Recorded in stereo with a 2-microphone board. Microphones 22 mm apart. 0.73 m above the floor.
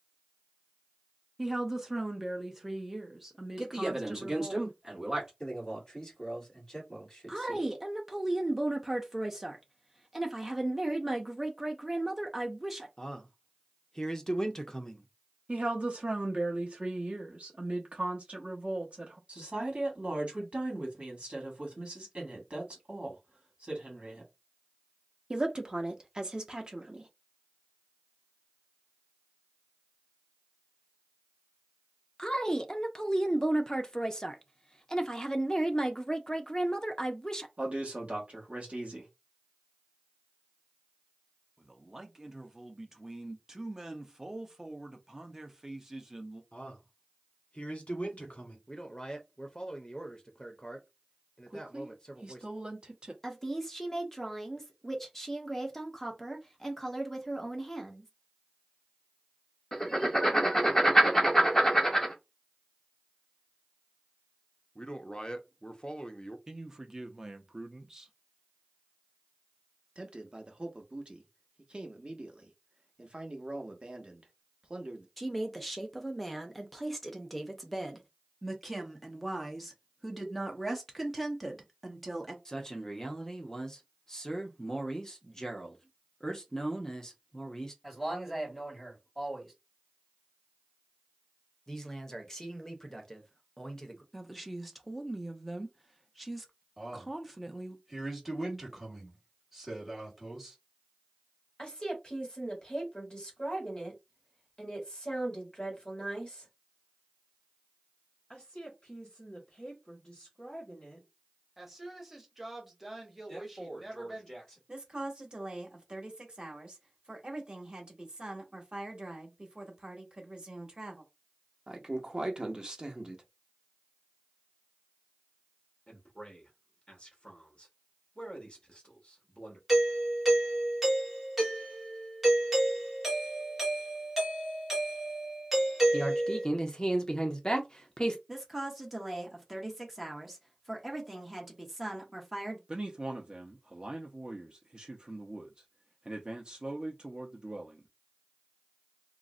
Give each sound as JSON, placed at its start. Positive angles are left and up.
{"t": 1.4, "sound": "a woman speaking", "side_deg": -10, "distance_m": 0.7}
{"t": 3.6, "sound": "a man speaking", "side_deg": -25, "distance_m": 1.2}
{"t": 5.4, "sound": "a man speaking", "side_deg": 20, "distance_m": 1.6}
{"t": 7.3, "sound": "a woman speaking", "side_deg": -10, "distance_m": 0.5}
{"t": 13.0, "sound": "a man speaking", "side_deg": 20, "distance_m": 0.5}
{"t": 15.5, "sound": "a woman speaking", "side_deg": -60, "distance_m": 1.1}
{"t": 19.3, "sound": "a woman speaking", "side_deg": -55, "distance_m": 1.5}
{"t": 25.3, "sound": "a woman speaking", "side_deg": -40, "distance_m": 0.7}
{"t": 32.2, "sound": "a woman speaking", "side_deg": 25, "distance_m": 0.5}
{"t": 37.6, "sound": "a man speaking", "side_deg": -65, "distance_m": 0.9}
{"t": 41.6, "sound": "a man speaking", "side_deg": -20, "distance_m": 0.6}
{"t": 46.5, "sound": "a man speaking", "side_deg": 65, "distance_m": 1.2}
{"t": 48.7, "sound": "a man speaking", "side_deg": 20, "distance_m": 0.5}
{"t": 51.5, "sound": "a woman speaking", "side_deg": -40, "distance_m": 0.9}
{"t": 53.2, "sound": "a woman speaking", "side_deg": 15, "distance_m": 0.9}
{"t": 59.7, "sound": "writing", "side_deg": 15, "distance_m": 1.0}
{"t": 64.8, "sound": "a man speaking", "side_deg": 35, "distance_m": 0.6}
{"t": 66.5, "sound": "a man speaking", "side_deg": -25, "distance_m": 0.5}
{"t": 70.0, "sound": "a man speaking", "side_deg": -50, "distance_m": 0.8}
{"t": 75.2, "sound": "a woman speaking", "side_deg": 0, "distance_m": 0.6}
{"t": 78.4, "sound": "a woman speaking", "side_deg": 0, "distance_m": 0.9}
{"t": 82.5, "sound": "a man speaking", "side_deg": 25, "distance_m": 0.7}
{"t": 87.8, "sound": "a man speaking", "side_deg": 5, "distance_m": 1.6}
{"t": 91.7, "sound": "a man speaking", "side_deg": 15, "distance_m": 0.7}
{"t": 94.1, "sound": "a woman speaking", "side_deg": 0, "distance_m": 0.6}
{"t": 96.8, "sound": "a man speaking", "side_deg": 0, "distance_m": 1.5}
{"t": 101.6, "sound": "a woman speaking", "side_deg": 35, "distance_m": 1.4}
{"t": 108.3, "sound": "a woman speaking", "side_deg": 40, "distance_m": 1.2}
{"t": 111.6, "sound": "a woman speaking", "side_deg": -15, "distance_m": 0.9}
{"t": 113.3, "sound": "a man speaking", "side_deg": 20, "distance_m": 1.4}
{"t": 114.7, "sound": "a woman speaking", "side_deg": -45, "distance_m": 0.9}
{"t": 121.7, "sound": "a man speaking", "side_deg": -35, "distance_m": 0.7}
{"t": 125.9, "sound": "a man speaking", "side_deg": 45, "distance_m": 0.9}
{"t": 129.7, "sound": "a doorbell", "side_deg": -10, "distance_m": 1.3}
{"t": 135.9, "sound": "a man speaking", "side_deg": 30, "distance_m": 0.5}
{"t": 138.3, "sound": "a woman speaking", "side_deg": -10, "distance_m": 0.9}
{"t": 142.7, "sound": "a man speaking", "side_deg": -40, "distance_m": 0.5}